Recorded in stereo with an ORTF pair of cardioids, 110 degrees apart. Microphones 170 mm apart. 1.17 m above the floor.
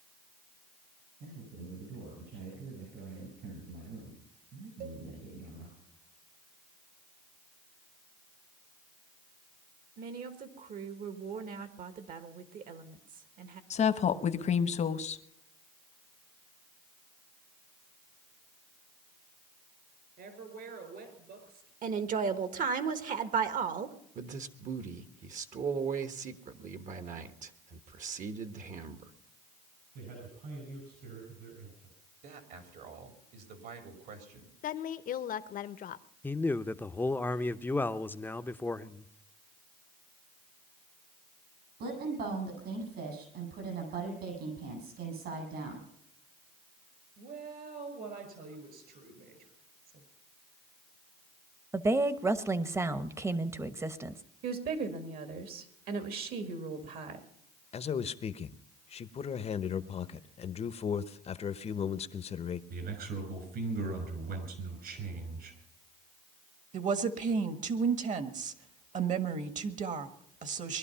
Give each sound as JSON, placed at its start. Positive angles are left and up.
{"t": 1.2, "sound": "a man speaking", "azimuth_deg": -70, "distance_m": 9.0}
{"t": 4.8, "sound": "a cowbell", "azimuth_deg": -65, "distance_m": 1.5}
{"t": 10.0, "sound": "a woman speaking", "azimuth_deg": -60, "distance_m": 1.9}
{"t": 13.7, "sound": "a woman speaking", "azimuth_deg": 40, "distance_m": 1.0}
{"t": 20.2, "sound": "a woman speaking", "azimuth_deg": -65, "distance_m": 5.5}
{"t": 21.8, "sound": "a woman speaking", "azimuth_deg": -55, "distance_m": 1.6}
{"t": 24.1, "sound": "a man speaking", "azimuth_deg": -50, "distance_m": 1.3}
{"t": 29.9, "sound": "a man speaking", "azimuth_deg": -70, "distance_m": 5.5}
{"t": 32.2, "sound": "a man speaking", "azimuth_deg": -70, "distance_m": 3.5}
{"t": 34.6, "sound": "a woman speaking", "azimuth_deg": 55, "distance_m": 0.9}
{"t": 36.2, "sound": "a man speaking", "azimuth_deg": 10, "distance_m": 0.7}
{"t": 41.8, "sound": "a woman speaking", "azimuth_deg": -65, "distance_m": 8.0}
{"t": 47.2, "sound": "a woman speaking", "azimuth_deg": -65, "distance_m": 6.0}
{"t": 51.7, "sound": "a woman speaking", "azimuth_deg": -15, "distance_m": 1.0}
{"t": 54.4, "sound": "a woman speaking", "azimuth_deg": -65, "distance_m": 2.5}
{"t": 57.7, "sound": "a man speaking", "azimuth_deg": 40, "distance_m": 0.8}
{"t": 62.7, "sound": "a man speaking", "azimuth_deg": -70, "distance_m": 6.0}
{"t": 66.7, "sound": "a woman speaking", "azimuth_deg": -45, "distance_m": 1.6}